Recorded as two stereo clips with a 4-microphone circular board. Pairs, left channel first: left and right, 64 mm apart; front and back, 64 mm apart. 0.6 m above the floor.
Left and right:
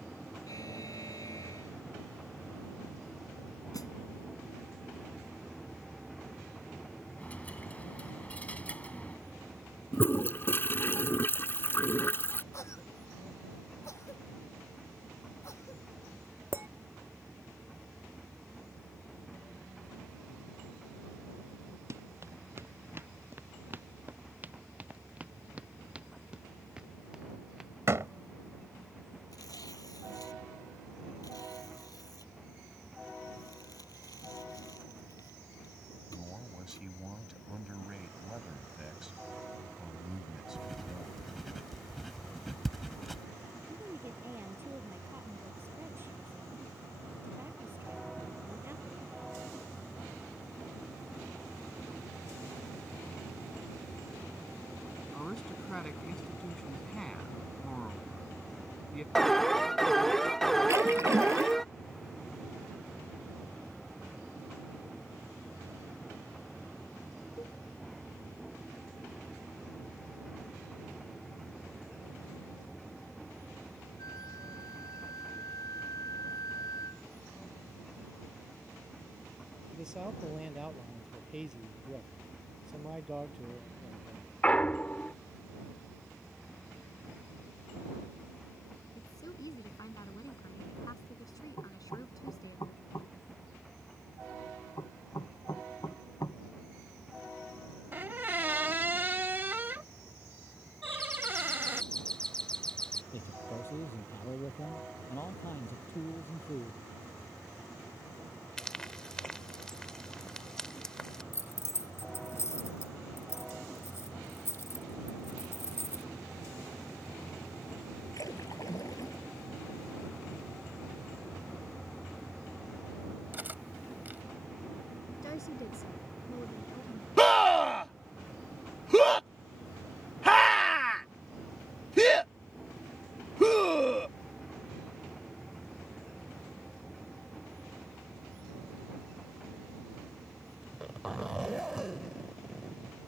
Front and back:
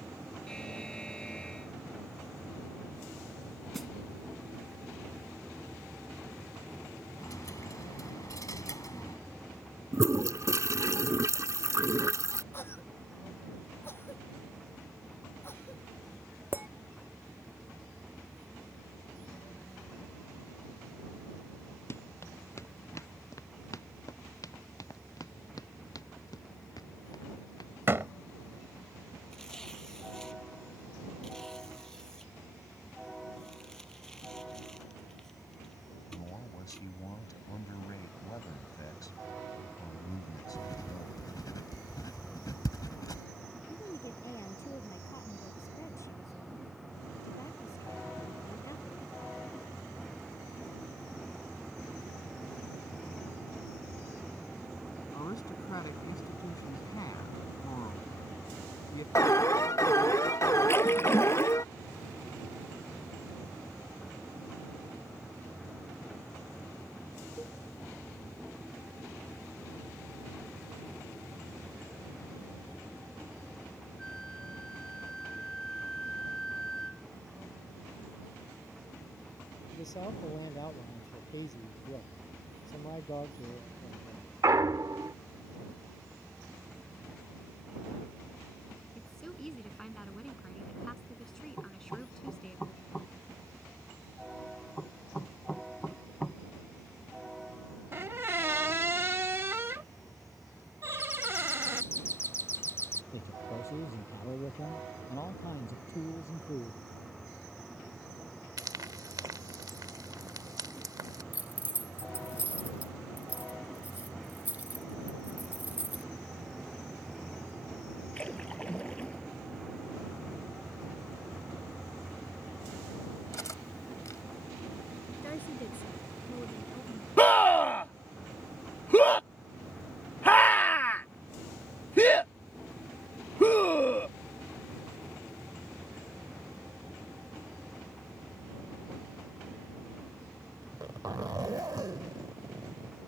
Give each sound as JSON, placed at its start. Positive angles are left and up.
{"t": 0.5, "sound": "a buzzer", "azimuth_deg": 75}
{"t": 3.7, "sound": "a snare drum", "azimuth_deg": 90}
{"t": 7.2, "sound": "a dropped coin", "azimuth_deg": 25}
{"t": 9.9, "sound": "a toilet flushing", "azimuth_deg": 145}
{"t": 12.5, "sound": "a cough", "azimuth_deg": 50}
{"t": 16.5, "sound": "a clink", "azimuth_deg": -130}
{"t": 21.9, "sound": "running footsteps", "azimuth_deg": -50}
{"t": 27.9, "sound": "a door slam", "azimuth_deg": -130}
{"t": 29.3, "sound": "tearing paper", "azimuth_deg": 80}
{"t": 36.1, "sound": "a man speaking", "azimuth_deg": -10}
{"t": 40.5, "sound": "writing", "azimuth_deg": 0}
{"t": 43.7, "sound": "a woman speaking", "azimuth_deg": -40}
{"t": 55.1, "sound": "a man speaking", "azimuth_deg": 10}
{"t": 59.1, "sound": "an alarm", "azimuth_deg": 5}
{"t": 60.7, "sound": "a splash", "azimuth_deg": -50}
{"t": 67.4, "sound": "a cowbell", "azimuth_deg": 55}
{"t": 74.0, "sound": "a flute", "azimuth_deg": 80}
{"t": 79.7, "sound": "a man speaking", "azimuth_deg": -10}
{"t": 84.4, "sound": "a clunk", "azimuth_deg": 160}
{"t": 89.0, "sound": "a woman speaking", "azimuth_deg": 80}
{"t": 91.6, "sound": "knocking", "azimuth_deg": 75}
{"t": 97.9, "sound": "a squeak", "azimuth_deg": -140}
{"t": 100.8, "sound": "a doorbell", "azimuth_deg": 20}
{"t": 103.1, "sound": "a man speaking", "azimuth_deg": 40}
{"t": 108.6, "sound": "frying", "azimuth_deg": 170}
{"t": 111.3, "sound": "keys jangling", "azimuth_deg": 120}
{"t": 118.2, "sound": "a splash", "azimuth_deg": 70}
{"t": 123.3, "sound": "cutlery clinking", "azimuth_deg": -30}
{"t": 125.2, "sound": "a woman speaking", "azimuth_deg": 60}
{"t": 127.2, "sound": "a scream", "azimuth_deg": 15}
{"t": 140.6, "sound": "a zipper", "azimuth_deg": -170}